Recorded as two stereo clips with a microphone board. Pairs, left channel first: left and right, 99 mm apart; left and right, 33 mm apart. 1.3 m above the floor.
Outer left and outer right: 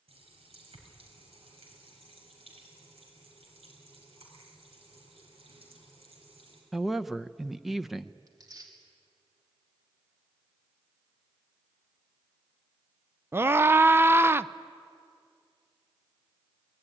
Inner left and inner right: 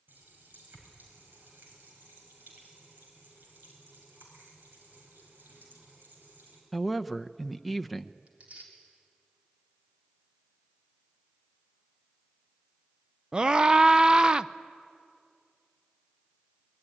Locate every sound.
0.1 s a running tap: 80° right, 5 m
6.7 s a woman speaking: centre (ahead or behind), 0.6 m
8.3 s tearing paper: 40° right (ahead or behind), 3.5 m
13.3 s a scream: 25° right (ahead or behind), 0.5 m